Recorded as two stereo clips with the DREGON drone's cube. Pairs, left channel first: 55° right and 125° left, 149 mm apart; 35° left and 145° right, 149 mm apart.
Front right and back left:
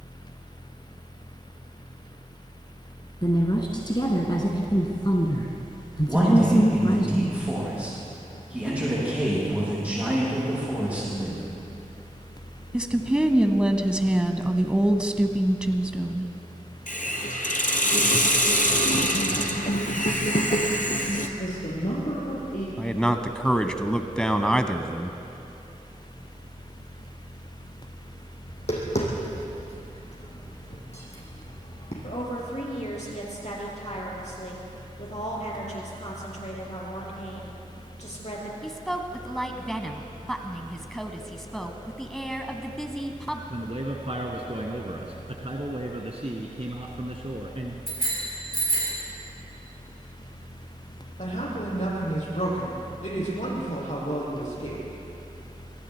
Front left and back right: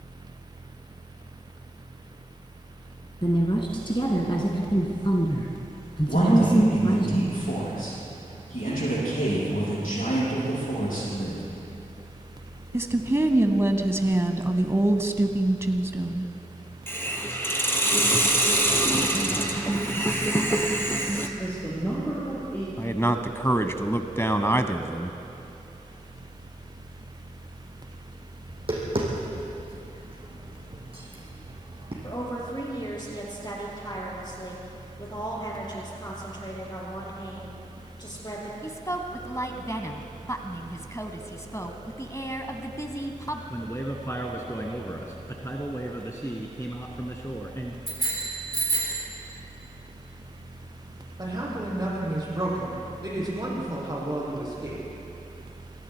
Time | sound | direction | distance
3.2 | a woman speaking | 5° right | 1.8 m
6.1 | a man speaking | 45° left | 9.5 m
12.7 | a woman speaking | 170° right | 1.1 m
16.9 | a hiss | 40° right | 1.6 m
21.4 | a man speaking | 40° right | 4 m
22.8 | a man speaking | 15° left | 1.0 m
28.5 | tapping | 95° right | 4.5 m
32.0 | a woman speaking | 20° right | 5 m
38.6 | a woman speaking | 25° left | 1.6 m
43.5 | a man speaking | 100° left | 1.7 m
47.9 | a bicycle bell | 10° right | 9 m
51.2 | a woman speaking | 85° right | 7 m